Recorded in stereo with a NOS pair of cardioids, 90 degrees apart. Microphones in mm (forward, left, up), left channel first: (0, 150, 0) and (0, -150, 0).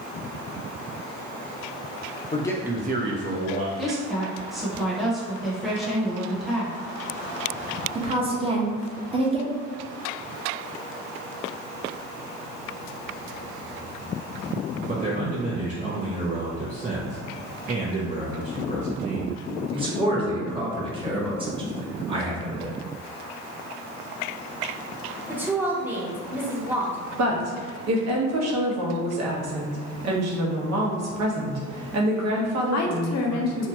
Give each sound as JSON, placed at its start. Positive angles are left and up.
{"t": 2.3, "sound": "a man speaking", "azimuth_deg": 25, "distance_m": 0.7}
{"t": 3.8, "sound": "a woman speaking", "azimuth_deg": 0, "distance_m": 1.0}
{"t": 8.0, "sound": "a woman speaking", "azimuth_deg": -20, "distance_m": 0.9}
{"t": 14.9, "sound": "a man speaking", "azimuth_deg": -25, "distance_m": 0.6}
{"t": 19.7, "sound": "a man speaking", "azimuth_deg": -15, "distance_m": 1.2}
{"t": 25.3, "sound": "a woman speaking", "azimuth_deg": -5, "distance_m": 0.9}
{"t": 27.2, "sound": "a woman speaking", "azimuth_deg": -60, "distance_m": 1.0}
{"t": 32.7, "sound": "a woman speaking", "azimuth_deg": 60, "distance_m": 0.6}